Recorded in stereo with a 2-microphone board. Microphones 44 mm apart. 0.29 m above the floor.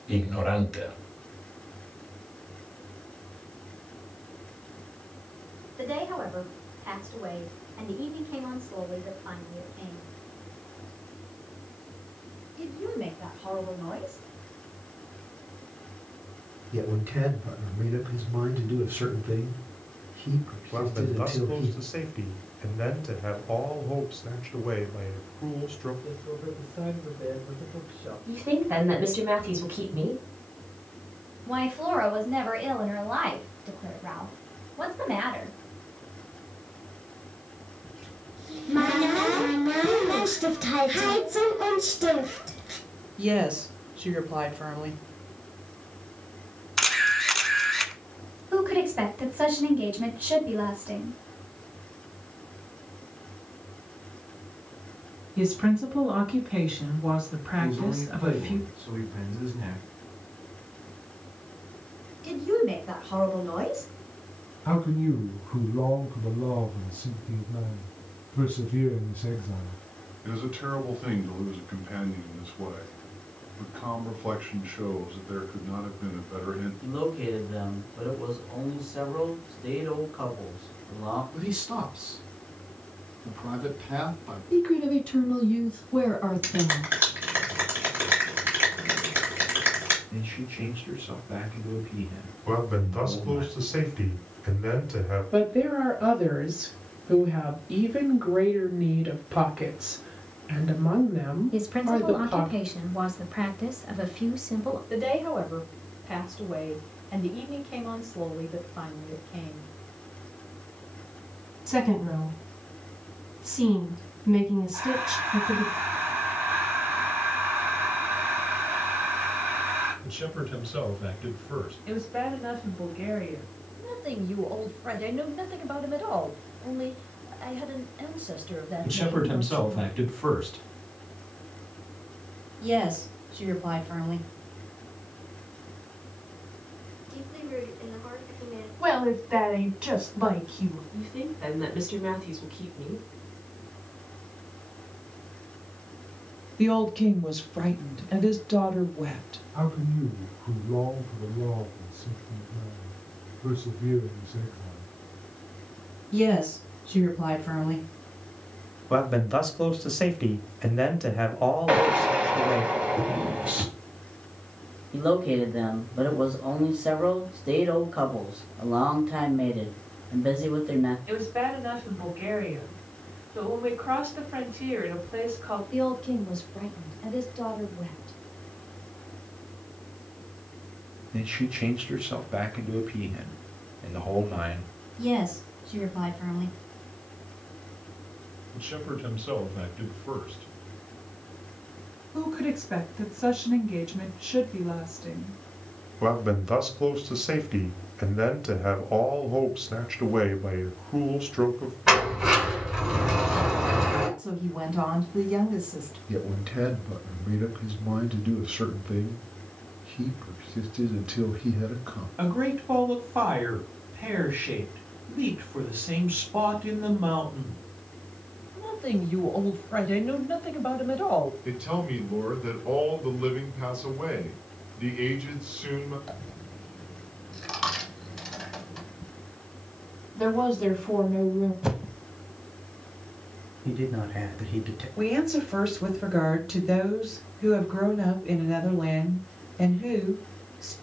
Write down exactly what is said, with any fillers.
ignorante. The day, however, passed away, and the evening came on slowly, but finally it came. Did you make that horrible noise? Yet when Tad Butler made up his mind to do a certain thing, he persisted thus until close he... to safety, and then to have all hope snatched away by a cruel stroke. It's over at the side of the bed with the bookshelf. You think, then, that Mister Matthews will keep me? Why, Flora was never ill in her life, declared Ralph. What's the matter? Mama, Stift Heizen und Stift. Yes, she replied firmly. Who could expect that such an engagement should be lasting? His principal occupation was the practice of a few... So he bends his neck. Did you make that horrible noise? How can you, who long for the love and sympathy of man, persevere in this exile? It is a terrible thing to lose a companion in this way, but calm reflection shows that there could not have been a better end. He located them, but it was only several staid-old couples. Along. But he stops. The private path by... Secret of eternal youth, where art thou? And she changed herself back into a peahen. Who have been thus close to safety, and then to have... But there are others who have even greater need of pockets, and among them his principal occupation was the practice of a few simple... The day, however, passed away, and the evening came on slowly, but finally it came. Second row. Scene, making a stitch at the... The shepherd himself acted first. It was bad enough in Bulgaria. Nothing, you old friend. I know nothing about him at all. Only, I had an ancestor of that. The shepherd himself acted first. Yes, she replied firmly. Deeply rooted in the heart of humanity. Well, if that ain't just like you. You think, then, that Mister Matthews will keep me? The old king was frightened, and his daughter wept. How can you, who long for the love and sympathy of man, persevere in this exile? Yes, she replied firmly. Who have been thus close to safety, and then to have all snatched away. He located them, but it was only several staid-old couples, a long time mated, and busy with their nest. It was bad enough in Bulgaria. But when we crossed the frontier in a place called... The old king was frightened, and his daughter wept. Then she changed herself back into a peahen, and the whole nine. Yes, she replied firmly. The shepherd himself acted first. Who could expect that such an engagement should be lasting? Who have been thus close to safety, and then to have all hope snatched away by a cruel stroke of... So he went on to the youngest sister. Yet when Tad Butler made up his mind to do a certain thing, he persisted until he had a come. A great ball of fire, pear-shaped, leaped for the same spot in the mountain. Nothing, you old friend. I know nothing about him at all. They tell me, Lord, that all the living pass away. The aged soon... There was therefore no room. He did not add that he detected. We answer first with regard to those who have grown up in another land and who,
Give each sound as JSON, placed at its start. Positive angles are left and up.
{"t": 0.1, "sound": "a man speaking", "side_deg": -5, "distance_m": 2.5}
{"t": 5.8, "sound": "a woman speaking", "side_deg": -55, "distance_m": 2.5}
{"t": 12.6, "sound": "a woman speaking", "side_deg": -15, "distance_m": 2.0}
{"t": 16.7, "sound": "a man speaking", "side_deg": -55, "distance_m": 1.8}
{"t": 20.7, "sound": "a man speaking", "side_deg": 15, "distance_m": 0.9}
{"t": 26.0, "sound": "a man speaking", "side_deg": -35, "distance_m": 1.7}
{"t": 28.3, "sound": "a woman speaking", "side_deg": -55, "distance_m": 2.5}
{"t": 31.5, "sound": "a woman speaking", "side_deg": -20, "distance_m": 1.3}
{"t": 37.8, "sound": "a cupboard door", "side_deg": -5, "distance_m": 1.4}
{"t": 43.2, "sound": "a woman speaking", "side_deg": -25, "distance_m": 1.0}
{"t": 46.8, "sound": "a camera shutter", "side_deg": 5, "distance_m": 0.6}
{"t": 48.5, "sound": "a woman speaking", "side_deg": -35, "distance_m": 2.0}
{"t": 55.4, "sound": "a woman speaking", "side_deg": -15, "distance_m": 2.5}
{"t": 57.6, "sound": "a man speaking", "side_deg": -30, "distance_m": 2.0}
{"t": 62.2, "sound": "a woman speaking", "side_deg": -5, "distance_m": 2.5}
{"t": 64.7, "sound": "a man speaking", "side_deg": 35, "distance_m": 2.0}
{"t": 70.2, "sound": "a man speaking", "side_deg": -30, "distance_m": 1.7}
{"t": 76.8, "sound": "a man speaking", "side_deg": -5, "distance_m": 2.5}
{"t": 81.3, "sound": "a man speaking", "side_deg": -20, "distance_m": 2.5}
{"t": 84.5, "sound": "a woman speaking", "side_deg": 30, "distance_m": 1.4}
{"t": 86.4, "sound": "a finger snap", "side_deg": -55, "distance_m": 2.0}
{"t": 90.1, "sound": "a man speaking", "side_deg": -50, "distance_m": 2.0}
{"t": 92.5, "sound": "a man speaking", "side_deg": -10, "distance_m": 2.5}
{"t": 95.3, "sound": "a woman speaking", "side_deg": -15, "distance_m": 1.1}
{"t": 101.5, "sound": "a woman speaking", "side_deg": -15, "distance_m": 1.0}
{"t": 104.9, "sound": "a woman speaking", "side_deg": -5, "distance_m": 1.7}
{"t": 111.7, "sound": "a woman speaking", "side_deg": -10, "distance_m": 3.0}
{"t": 114.7, "sound": "breathing", "side_deg": -55, "distance_m": 2.5}
{"t": 120.0, "sound": "a man speaking", "side_deg": -10, "distance_m": 2.5}
{"t": 121.9, "sound": "a woman speaking", "side_deg": -20, "distance_m": 1.5}
{"t": 123.8, "sound": "a woman speaking", "side_deg": -35, "distance_m": 1.2}
{"t": 128.8, "sound": "a man speaking", "side_deg": 10, "distance_m": 2.5}
{"t": 132.6, "sound": "a woman speaking", "side_deg": -30, "distance_m": 1.7}
{"t": 137.1, "sound": "a woman speaking", "side_deg": -10, "distance_m": 2.5}
{"t": 138.8, "sound": "a woman speaking", "side_deg": -25, "distance_m": 2.0}
{"t": 140.9, "sound": "a woman speaking", "side_deg": -15, "distance_m": 2.5}
{"t": 146.6, "sound": "a woman speaking", "side_deg": 5, "distance_m": 0.9}
{"t": 149.5, "sound": "a man speaking", "side_deg": -40, "distance_m": 1.9}
{"t": 156.1, "sound": "a woman speaking", "side_deg": 25, "distance_m": 2.0}
{"t": 158.9, "sound": "a man speaking", "side_deg": 10, "distance_m": 0.9}
{"t": 161.7, "sound": "a drill", "side_deg": -30, "distance_m": 1.8}
{"t": 164.9, "sound": "a man speaking", "side_deg": -20, "distance_m": 1.1}
{"t": 171.1, "sound": "a woman speaking", "side_deg": -55, "distance_m": 2.5}
{"t": 175.7, "sound": "a woman speaking", "side_deg": 20, "distance_m": 1.0}
{"t": 181.1, "sound": "a man speaking", "side_deg": -20, "distance_m": 1.1}
{"t": 185.0, "sound": "a woman speaking", "side_deg": -20, "distance_m": 2.5}
{"t": 188.5, "sound": "a man speaking", "side_deg": -25, "distance_m": 1.5}
{"t": 192.1, "sound": "a woman speaking", "side_deg": -15, "distance_m": 1.9}
{"t": 196.0, "sound": "a man speaking", "side_deg": -15, "distance_m": 1.0}
{"t": 201.9, "sound": "a sliding door", "side_deg": -10, "distance_m": 2.5}
{"t": 204.2, "sound": "a woman speaking", "side_deg": -20, "distance_m": 2.5}
{"t": 206.1, "sound": "a man speaking", "side_deg": -20, "distance_m": 1.0}
{"t": 212.2, "sound": "a man speaking", "side_deg": -50, "distance_m": 2.0}
{"t": 218.6, "sound": "a woman speaking", "side_deg": 35, "distance_m": 1.1}
{"t": 221.4, "sound": "a man speaking", "side_deg": -25, "distance_m": 2.0}
{"t": 226.1, "sound": "a dropped coin", "side_deg": 10, "distance_m": 1.0}
{"t": 230.2, "sound": "a woman speaking", "side_deg": 15, "distance_m": 2.0}
{"t": 231.6, "sound": "a whoosh", "side_deg": -15, "distance_m": 0.6}
{"t": 233.7, "sound": "a man speaking", "side_deg": -15, "distance_m": 1.8}
{"t": 235.0, "sound": "a woman speaking", "side_deg": -10, "distance_m": 1.6}